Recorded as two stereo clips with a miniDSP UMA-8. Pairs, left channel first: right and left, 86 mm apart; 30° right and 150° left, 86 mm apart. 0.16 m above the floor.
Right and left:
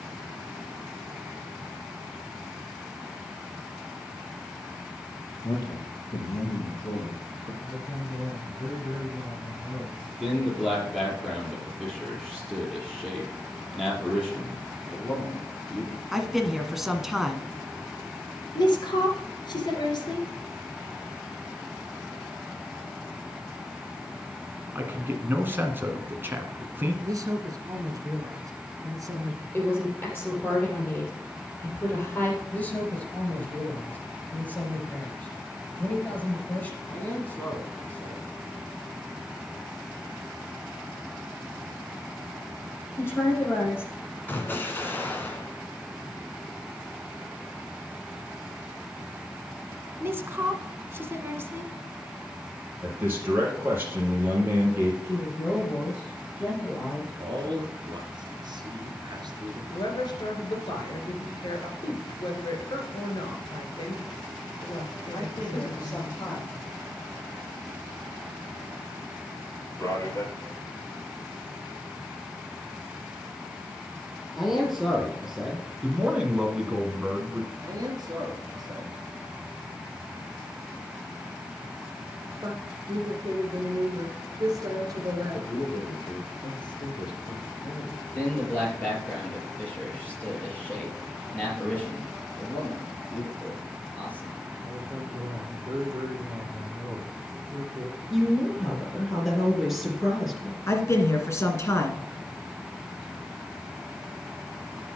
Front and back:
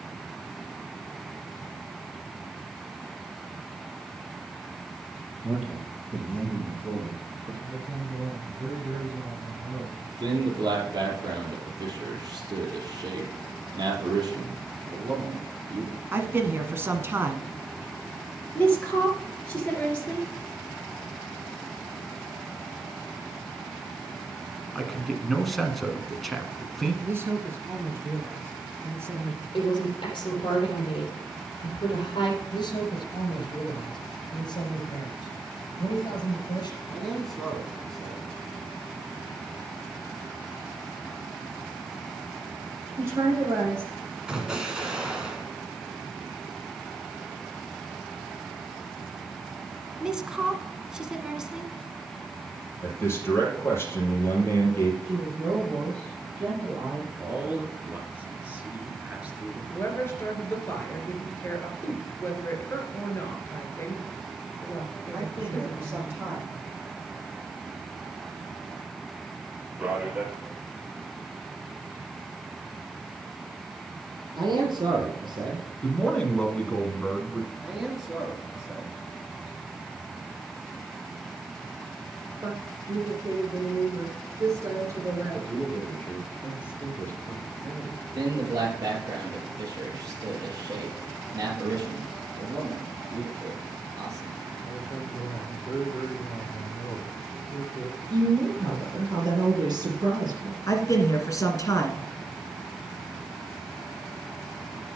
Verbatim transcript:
In the black background of the picture stood a shape, an apparition, a woman. I've been here for some time. Miss Cobb, she said earnestly. I could get no sense of the chap who cleaned. This hope is almost realized. And so it was an excellent bargain I made. And put a high. This hope is almost realized. And so many prayers. Twenty thousand first. I am sorry. I'm trying to rise. Miss Cobb, she said earnestly. At this direct question, the young man gave to his no voice, gently eyed all at once. Whoever started the fire didn't care a hoot whether it hurt or not, I think. Well, I've been there for some time. Roger that. I am sorry, I said. Good morning, lovely Goldberg. I am sorry, I said. But you indicated the maneuver this time to the right. In the black background of the picture stood a shape, an apparition, a woman, beautiful, awesome. Very, very You knew, however, how that always surprised me. I've been here for some time.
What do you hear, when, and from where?
5.4 s a man speaking: 130° right, 3 m; by 7.5 s 140° right, 4.5 m
7.6 s a man speaking: 125° right, 5 m
10.1 s a man speaking: 170° right, 4 m
16.1 s a man speaking: 170° left, 1.2 m
18.6 s a woman speaking: 100° right, 2 m
24.8 s a man speaking: 60° left, 1.5 m
27.0 s a man speaking: 105° left, 1.6 m
29.5 s a woman speaking: 20° right, 3 m
32.5 s a man speaking: 20° right, 3.5 m
36.9 s a man speaking: 110° right, 1.8 m
43.0 s a woman speaking: 150° right, 5.5 m
44.3 s an explosion: 135° right, 1.9 m
50.0 s a woman speaking: 80° left, 1.2 m
52.8 s a man speaking: 30° left, 3.5 m
55.0 s a woman speaking: 155° right, 4 m
57.2 s a man speaking: 80° left, 2 m
59.7 s a woman speaking: 85° right, 2.5 m
65.1 s a man speaking: 145° right, 5.5 m
69.8 s a man speaking: 135° right, 3 m
74.3 s a man speaking: straight behind, 4.5 m
75.8 s a man speaking: 30° left, 1.4 m
77.6 s a man speaking: 65° left, 2.5 m
82.4 s a woman speaking: 105° left, 2.5 m
85.3 s a man speaking: 90° right, 2.5 m
88.0 s a man speaking: 160° right, 4 m
94.6 s a man speaking: 30° left, 4 m
98.1 s a woman speaking: straight behind, 4.5 m
100.7 s a man speaking: 50° right, 2 m